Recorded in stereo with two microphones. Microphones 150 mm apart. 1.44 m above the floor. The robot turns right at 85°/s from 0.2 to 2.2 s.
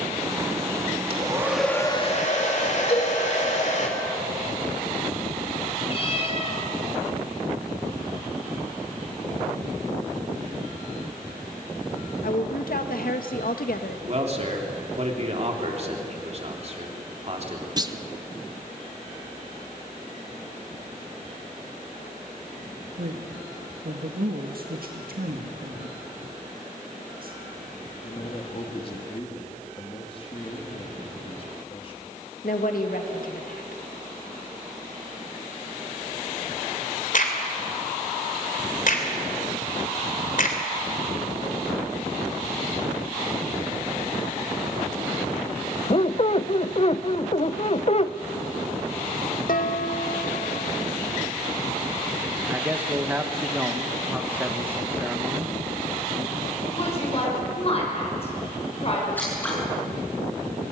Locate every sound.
1.1 s a hair dryer: 40° right, 3 m; by 3.9 s 50° left, 3 m
2.9 s a man speaking: 40° left (ahead or behind), 1.8 m
5.9 s a cat meowing: 40° left (ahead or behind), 5 m
12.2 s a woman speaking: 75° left (ahead or behind), 1.3 m
14.1 s a man speaking: 45° right (ahead or behind), 3.5 m
17.8 s a clunk: 25° right (ahead or behind), 0.9 m
23.0 s a man speaking: 80° right, 1.9 m
28.0 s a man speaking: 35° left (ahead or behind), 3 m
32.4 s a woman speaking: 65° left (ahead or behind), 2.5 m
37.1 s a crack: 60° left (ahead or behind), 3 m
45.9 s a squeak: 45° left (ahead or behind), 0.5 m
49.5 s dishes clattering: 65° left (ahead or behind), 1.2 m
52.5 s a man speaking: 10° right (ahead or behind), 1.2 m
56.7 s a woman speaking: 45° left (ahead or behind), 6.5 m
59.2 s scissors: 10° left (ahead or behind), 8.5 m